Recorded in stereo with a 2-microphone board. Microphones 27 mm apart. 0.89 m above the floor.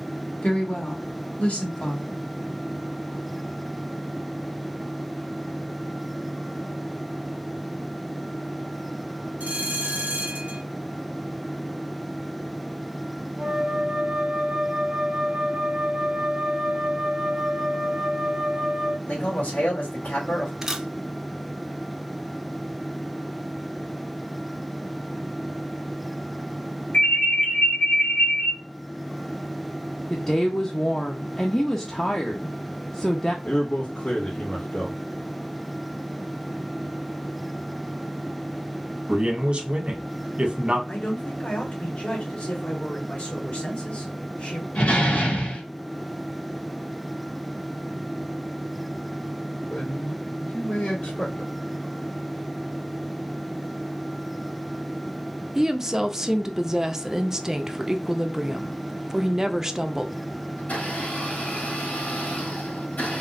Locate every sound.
0.4 s a woman speaking: 65° left (ahead or behind), 1.6 m
9.4 s a bell: 70° right (ahead or behind), 1.1 m
13.4 s a flute: 35° right (ahead or behind), 1.0 m
19.1 s a man speaking: 85° left, 2.5 m
20.6 s a camera shutter: 20° right (ahead or behind), 0.5 m
26.9 s an alarm: 65° left (ahead or behind), 2.5 m
30.1 s a woman speaking: 25° left (ahead or behind), 0.6 m
33.4 s a man speaking: 50° left (ahead or behind), 1.0 m
39.1 s a man speaking: 40° right (ahead or behind), 1.2 m
40.9 s a man speaking: 65° left (ahead or behind), 2 m
44.8 s a door slam: 70° left (ahead or behind), 1.7 m
49.7 s a man speaking: 70° left (ahead or behind), 2 m
55.5 s a woman speaking: 15° right (ahead or behind), 0.5 m
60.6 s a blender: 80° left, 2.5 m